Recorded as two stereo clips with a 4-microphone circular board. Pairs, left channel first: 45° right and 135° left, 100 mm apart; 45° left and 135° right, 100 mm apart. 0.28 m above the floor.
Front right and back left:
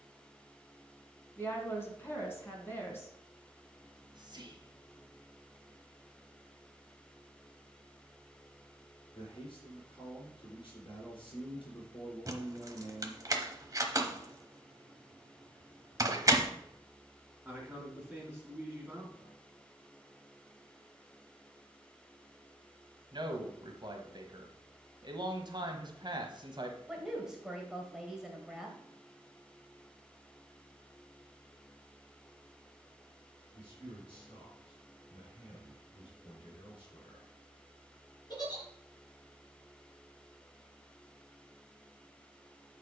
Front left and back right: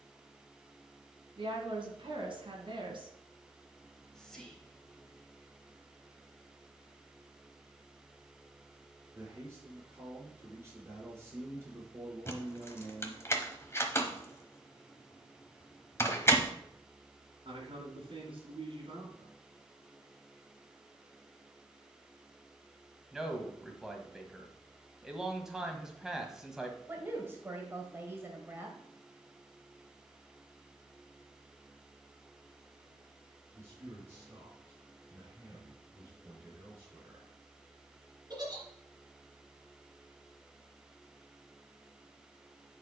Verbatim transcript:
The idlers of Paris had theirs. Si. The haste in the column to reach the battle seemed to the forlorn young man, on account of the famous Luigi Bonaparte. No, replied the baker. A long time has passed since I... What news? Queried both ladies in a breath. The spirit stopped, and the hand was pointed elsewhere.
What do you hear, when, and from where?
1.4 s a woman speaking: 110° right, 2.5 m
3.8 s whispering: 125° left, 1.8 m
9.1 s a man speaking: 75° right, 3.5 m
12.3 s keys jangling: 100° left, 0.9 m
17.4 s a man speaking: 140° right, 2 m
23.1 s a man speaking: 140° left, 1.5 m
26.9 s a woman speaking: 150° right, 1.6 m
33.5 s a man speaking: 75° right, 4 m
38.3 s a giggle: 90° right, 2.5 m